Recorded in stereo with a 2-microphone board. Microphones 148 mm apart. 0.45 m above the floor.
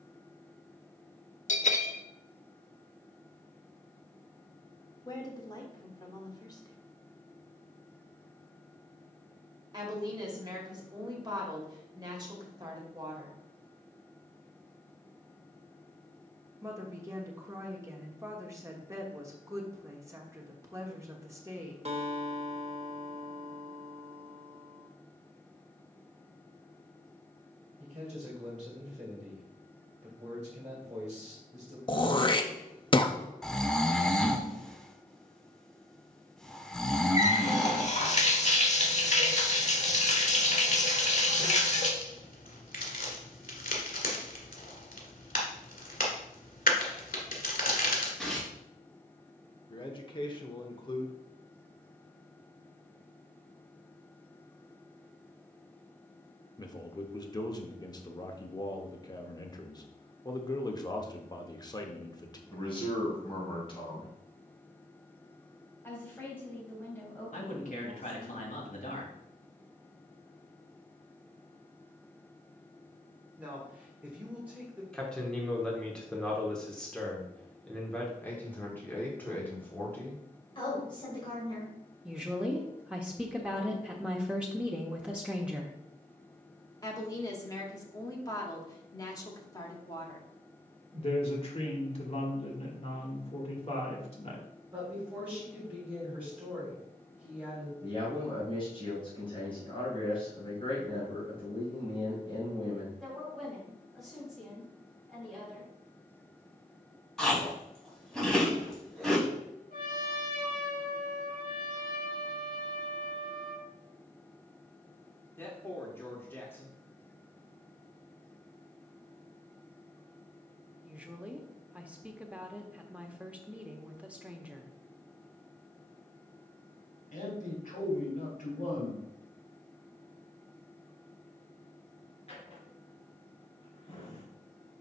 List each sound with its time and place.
1.5 s a bell: 55° left (ahead or behind), 0.7 m
5.0 s a woman speaking: 25° left (ahead or behind), 1.3 m
9.7 s a woman speaking: 30° right (ahead or behind), 1.6 m
16.6 s a woman speaking: 20° right (ahead or behind), 1.1 m
21.9 s a guitar: 45° right (ahead or behind), 0.9 m
27.8 s a man speaking: 30° right (ahead or behind), 2.0 m
31.9 s throat clearing: 35° left (ahead or behind), 0.5 m
33.4 s snoring: 5° left (ahead or behind), 0.8 m
37.1 s a running tap: 50° left (ahead or behind), 1.0 m
42.0 s a crack: 75° left (ahead or behind), 1.7 m
48.2 s tearing paper: 5° left (ahead or behind), 2.5 m
49.7 s a man speaking: 35° left (ahead or behind), 1.0 m
56.6 s a man speaking: 30° left (ahead or behind), 0.8 m
62.5 s a man speaking: 35° left (ahead or behind), 2.5 m
65.8 s a woman speaking: 15° left (ahead or behind), 3 m
67.3 s a man speaking: 65° left (ahead or behind), 2 m
73.4 s a man speaking: 10° right (ahead or behind), 1.3 m
74.9 s a man speaking: 5° left (ahead or behind), 1.1 m
78.2 s a man speaking: 15° left (ahead or behind), 1.4 m
80.5 s a woman speaking: 35° left (ahead or behind), 2 m
82.0 s a woman speaking: 5° right (ahead or behind), 0.8 m
86.8 s a woman speaking: 25° left (ahead or behind), 1.4 m
90.9 s a woman speaking: 45° left (ahead or behind), 1.8 m
94.7 s a woman speaking: 10° right (ahead or behind), 3.5 m
97.8 s a man speaking: 35° left (ahead or behind), 3 m
103.0 s a woman speaking: centre (ahead or behind), 2.5 m
107.2 s chewing: 5° left (ahead or behind), 3 m
109.7 s a trumpet: 75° left (ahead or behind), 4 m
115.4 s a man speaking: 15° left (ahead or behind), 1.2 m
120.8 s a woman speaking: 10° right (ahead or behind), 0.8 m
127.1 s a man speaking: 65° left (ahead or behind), 3 m
132.3 s a drawer: 45° left (ahead or behind), 3 m